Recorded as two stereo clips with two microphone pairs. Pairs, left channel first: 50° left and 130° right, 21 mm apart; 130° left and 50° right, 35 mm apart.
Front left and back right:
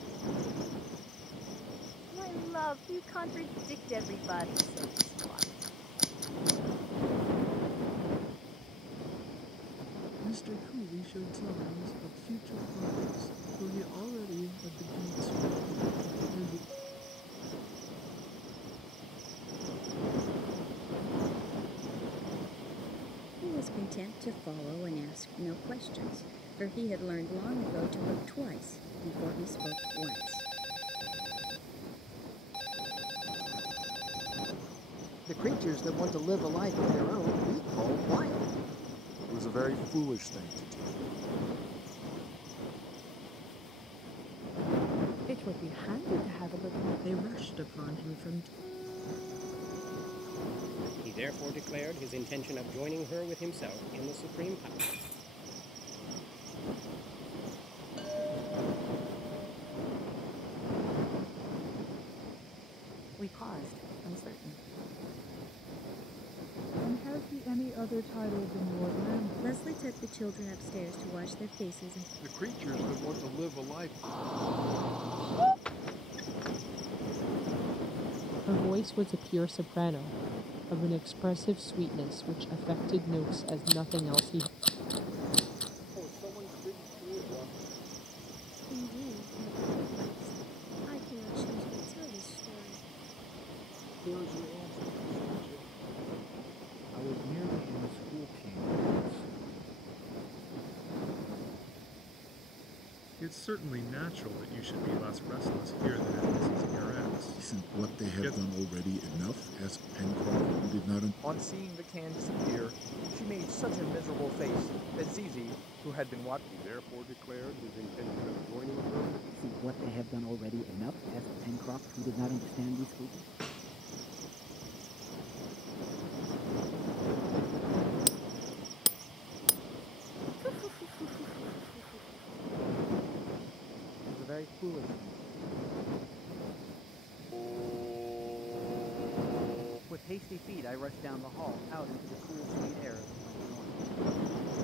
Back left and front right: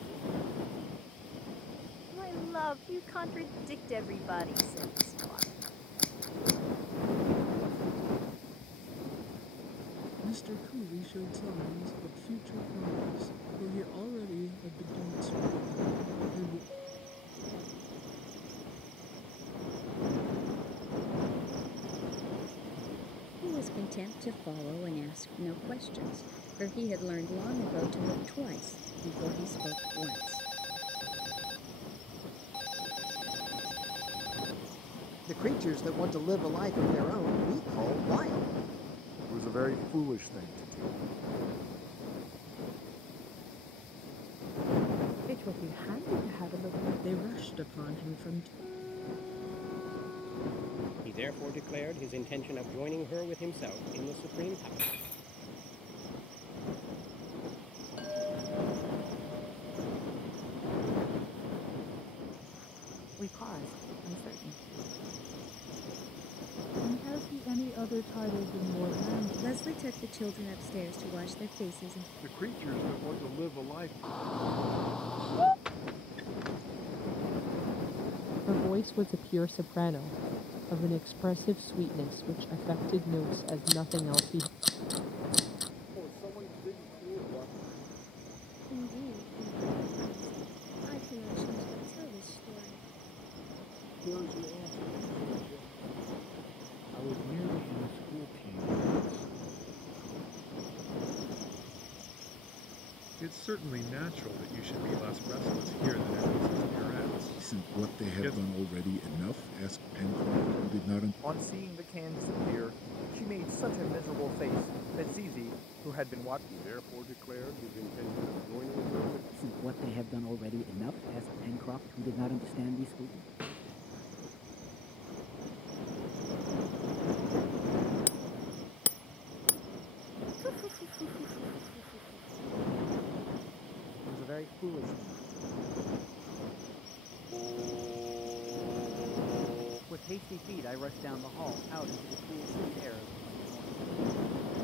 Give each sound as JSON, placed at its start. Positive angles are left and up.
{"t": 2.1, "sound": "a woman speaking", "azimuth_deg": 45}
{"t": 4.4, "sound": "scissors", "azimuth_deg": 180}
{"t": 10.2, "sound": "a woman speaking", "azimuth_deg": 55}
{"t": 16.7, "sound": "a piano", "azimuth_deg": -50}
{"t": 23.4, "sound": "a woman speaking", "azimuth_deg": 80}
{"t": 29.6, "sound": "a ringtone", "azimuth_deg": 80}
{"t": 35.3, "sound": "a man speaking", "azimuth_deg": 65}
{"t": 39.3, "sound": "a man speaking", "azimuth_deg": -10}
{"t": 45.3, "sound": "a woman speaking", "azimuth_deg": -35}
{"t": 47.0, "sound": "a woman speaking", "azimuth_deg": 180}
{"t": 48.6, "sound": "a flute", "azimuth_deg": 40}
{"t": 51.0, "sound": "a man speaking", "azimuth_deg": 165}
{"t": 54.8, "sound": "breaking glass", "azimuth_deg": 180}
{"t": 58.0, "sound": "a chime", "azimuth_deg": -90}
{"t": 63.2, "sound": "a woman speaking", "azimuth_deg": 85}
{"t": 66.8, "sound": "a woman speaking", "azimuth_deg": 90}
{"t": 69.4, "sound": "a woman speaking", "azimuth_deg": 40}
{"t": 72.2, "sound": "a man speaking", "azimuth_deg": 125}
{"t": 74.0, "sound": "a shout", "azimuth_deg": -160}
{"t": 75.7, "sound": "a squeak", "azimuth_deg": 20}
{"t": 78.5, "sound": "a woman speaking", "azimuth_deg": 165}
{"t": 83.5, "sound": "scissors", "azimuth_deg": 35}
{"t": 86.0, "sound": "a microwave", "azimuth_deg": 155}
{"t": 88.7, "sound": "a woman speaking", "azimuth_deg": 105}
{"t": 94.0, "sound": "a woman speaking", "azimuth_deg": 140}
{"t": 96.9, "sound": "a man speaking", "azimuth_deg": 180}
{"t": 103.2, "sound": "a man speaking", "azimuth_deg": -45}
{"t": 107.4, "sound": "a man speaking", "azimuth_deg": -65}
{"t": 111.2, "sound": "a man speaking", "azimuth_deg": -85}
{"t": 116.5, "sound": "a man speaking", "azimuth_deg": 160}
{"t": 119.3, "sound": "a man speaking", "azimuth_deg": -125}
{"t": 123.4, "sound": "a snare drum", "azimuth_deg": -5}
{"t": 128.1, "sound": "hammering", "azimuth_deg": 150}
{"t": 130.4, "sound": "laughter", "azimuth_deg": -65}
{"t": 134.1, "sound": "a man speaking", "azimuth_deg": -135}
{"t": 137.3, "sound": "singing", "azimuth_deg": 15}
{"t": 139.9, "sound": "a man speaking", "azimuth_deg": 100}